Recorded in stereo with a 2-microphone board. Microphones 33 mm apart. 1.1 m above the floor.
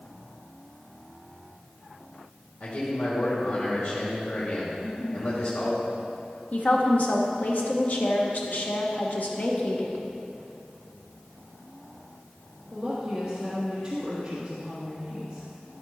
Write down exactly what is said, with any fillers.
I give you my word of honor of sharing her again, and let this all... He felt himself placed in the chair which the sheriff had just vacated. The luckiest had only two urchins upon their knees.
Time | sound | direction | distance
2.6 | a man speaking | 70° left (ahead or behind) | 2.0 m
4.7 | a giggle | 45° left (ahead or behind) | 1.0 m
6.5 | a woman speaking | 55° left (ahead or behind) | 1.1 m
12.7 | a woman speaking | 25° right (ahead or behind) | 1.3 m